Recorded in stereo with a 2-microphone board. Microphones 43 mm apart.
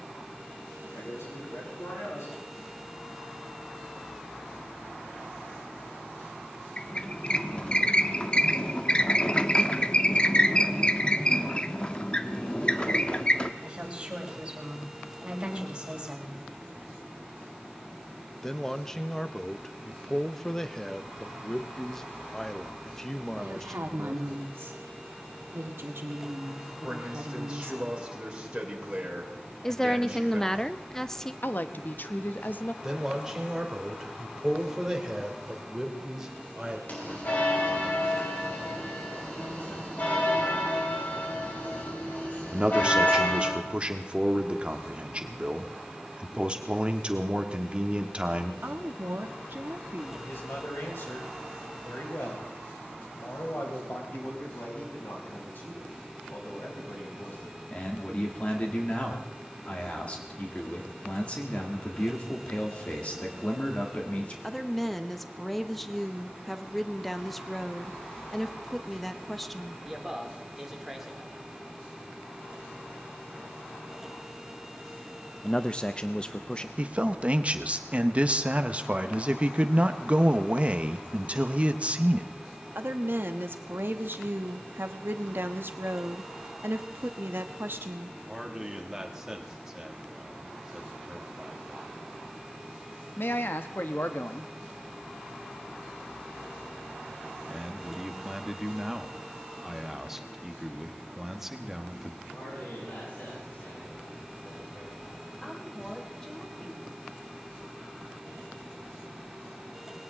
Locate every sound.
0.8 s a man speaking: 80° left, 9 m
6.8 s a squeak: 25° left (ahead or behind), 0.6 m
13.6 s a woman speaking: 20° right (ahead or behind), 3.5 m
18.4 s a man speaking: 10° left (ahead or behind), 0.7 m
23.4 s a woman speaking: 60° right (ahead or behind), 1.6 m
26.8 s a man speaking: 20° right (ahead or behind), 3 m
29.6 s a woman speaking: 10° left (ahead or behind), 0.6 m
31.4 s a woman speaking: 45° left (ahead or behind), 0.7 m
32.8 s a man speaking: 10° right (ahead or behind), 2.5 m
36.9 s a bell: 40° left (ahead or behind), 4 m
42.5 s a man speaking: 25° right (ahead or behind), 1.4 m
48.6 s a woman speaking: 50° right (ahead or behind), 1.2 m
50.1 s a man speaking: 60° left (ahead or behind), 5 m
54.1 s a man speaking: 50° left (ahead or behind), 6 m
57.7 s a man speaking: 30° left (ahead or behind), 2 m
64.4 s a woman speaking: 5° left (ahead or behind), 0.9 m
69.8 s a man speaking: 5° right (ahead or behind), 2.5 m
75.4 s a man speaking: 25° left (ahead or behind), 0.5 m
76.8 s a man speaking: 30° right (ahead or behind), 0.9 m
82.8 s a woman speaking: 55° right (ahead or behind), 1.0 m
88.2 s a man speaking: 15° right (ahead or behind), 1.9 m
93.2 s a man speaking: 55° left (ahead or behind), 0.9 m
97.5 s a man speaking: 10° right (ahead or behind), 1.1 m
102.3 s a man speaking: 45° left (ahead or behind), 9 m
105.4 s a woman speaking: 15° left (ahead or behind), 4.5 m